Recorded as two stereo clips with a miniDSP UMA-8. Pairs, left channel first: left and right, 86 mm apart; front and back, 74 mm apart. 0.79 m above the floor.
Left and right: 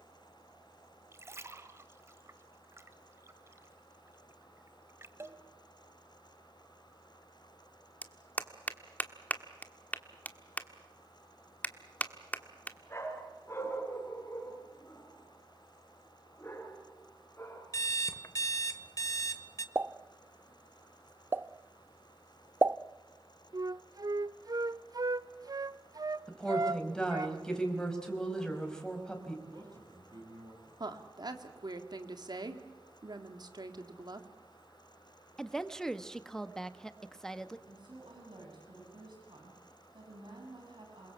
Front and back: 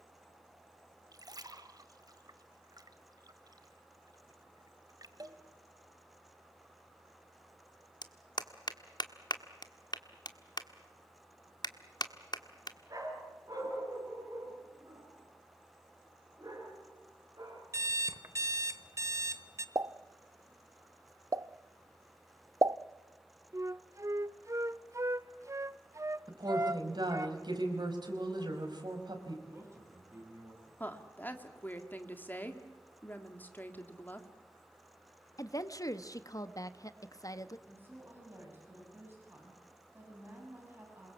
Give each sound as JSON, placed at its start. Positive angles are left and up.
{"t": 1.1, "sound": "a splash", "azimuth_deg": -150, "distance_m": 1.6}
{"t": 8.0, "sound": "a clap", "azimuth_deg": 20, "distance_m": 1.3}
{"t": 12.9, "sound": "a dog barking", "azimuth_deg": 150, "distance_m": 5.0}
{"t": 17.7, "sound": "an alarm clock", "azimuth_deg": 135, "distance_m": 1.2}
{"t": 19.8, "sound": "a pop", "azimuth_deg": -150, "distance_m": 0.6}
{"t": 23.5, "sound": "a flute", "azimuth_deg": -130, "distance_m": 0.6}
{"t": 26.3, "sound": "a woman speaking", "azimuth_deg": 170, "distance_m": 5.0}
{"t": 29.4, "sound": "a man speaking", "azimuth_deg": -130, "distance_m": 9.0}
{"t": 30.8, "sound": "a woman speaking", "azimuth_deg": -65, "distance_m": 1.9}
{"t": 35.4, "sound": "a woman speaking", "azimuth_deg": 5, "distance_m": 1.1}
{"t": 37.7, "sound": "a woman speaking", "azimuth_deg": -120, "distance_m": 7.5}